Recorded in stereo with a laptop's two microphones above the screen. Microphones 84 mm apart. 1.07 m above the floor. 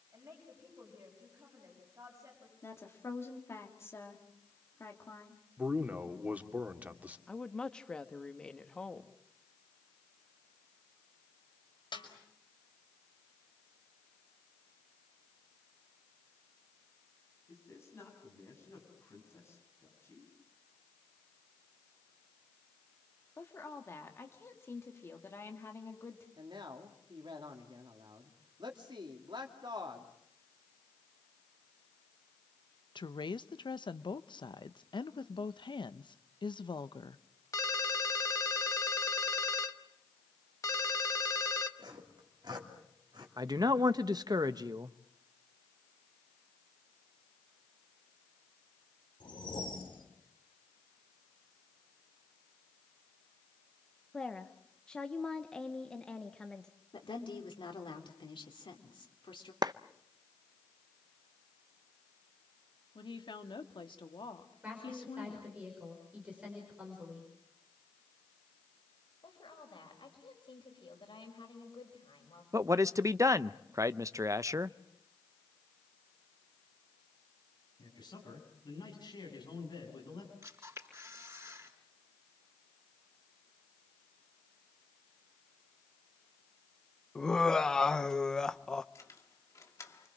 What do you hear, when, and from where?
0.1 s a woman speaking: 40° right (ahead or behind), 6 m
2.6 s a woman speaking: 30° left (ahead or behind), 2.5 m
5.6 s a man speaking: 20° right (ahead or behind), 2.5 m
7.3 s a woman speaking: 10° left (ahead or behind), 1.5 m
11.9 s a snare drum: 80° left, 5.5 m
17.5 s a man speaking: 30° left (ahead or behind), 7.5 m
23.4 s a woman speaking: 30° left (ahead or behind), 1.7 m
26.4 s a man speaking: 65° right (ahead or behind), 3 m
33.0 s a woman speaking: 70° left (ahead or behind), 0.9 m
37.5 s a ringtone: 40° left (ahead or behind), 1.0 m
41.8 s sawing: 60° right (ahead or behind), 3 m
43.4 s a man speaking: 50° right (ahead or behind), 1.1 m
49.2 s a whoosh: 80° left, 3.5 m
54.1 s a woman speaking: 10° left (ahead or behind), 0.9 m
56.9 s a woman speaking: 80° left, 3.5 m
59.6 s a clap: 55° right (ahead or behind), 0.7 m
63.0 s a woman speaking: 75° left (ahead or behind), 2 m
64.6 s a woman speaking: 20° right (ahead or behind), 5 m
69.2 s a woman speaking: 80° left, 5.5 m
72.5 s a man speaking: 40° right (ahead or behind), 0.5 m
77.8 s a man speaking: 60° left (ahead or behind), 7 m
80.4 s a camera shutter: 35° right (ahead or behind), 3.5 m
87.2 s laughter: 10° left (ahead or behind), 1.0 m
89.0 s keys jangling: 35° left (ahead or behind), 1.5 m